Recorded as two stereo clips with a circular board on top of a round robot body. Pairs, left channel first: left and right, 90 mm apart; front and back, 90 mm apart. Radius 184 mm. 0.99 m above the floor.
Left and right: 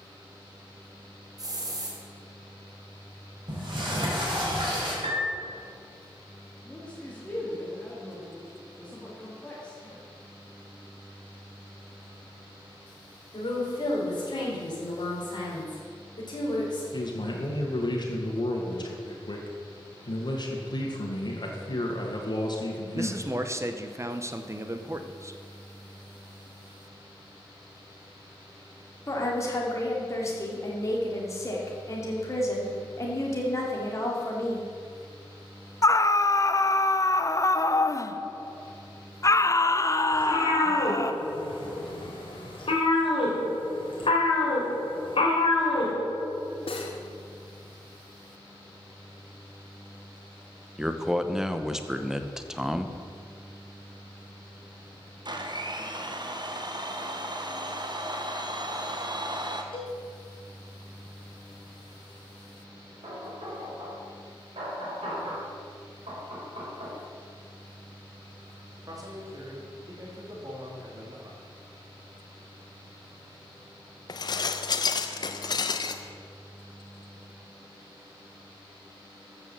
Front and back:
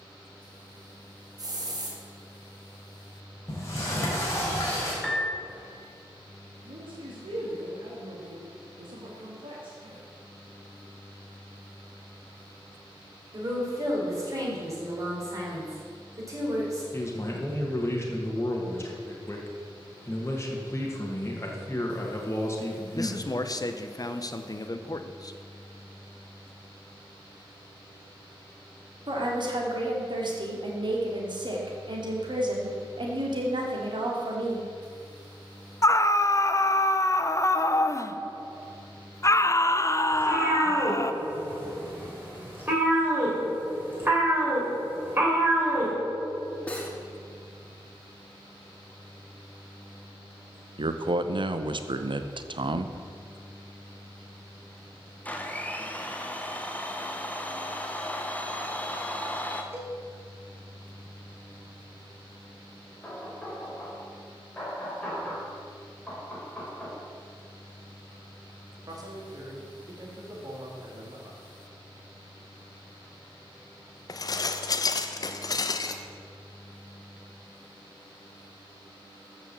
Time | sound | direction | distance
1.4 | a hiss | 135° right | 2.5 m
3.5 | a sliding door | 55° right | 4 m
5.0 | a piano | 85° right | 1.7 m
6.7 | a man speaking | 165° left | 2.5 m
13.3 | a woman speaking | 130° left | 4 m
16.9 | a man speaking | 60° left | 1.7 m
22.9 | a man speaking | 35° right | 0.9 m
29.1 | a woman speaking | 150° left | 2.5 m
35.8 | a scream | 45° left | 1.0 m
40.1 | a cat meowing | 115° left | 3 m
46.7 | cutlery clinking | 75° left | 1.5 m
50.8 | a man speaking | 175° right | 0.9 m
55.2 | a blender | 70° right | 1.4 m
59.7 | a cowbell | 115° left | 2.5 m
63.0 | knocking | 75° right | 3.5 m
68.8 | a man speaking | 135° right | 2.5 m
74.1 | dishes clattering | 50° left | 0.5 m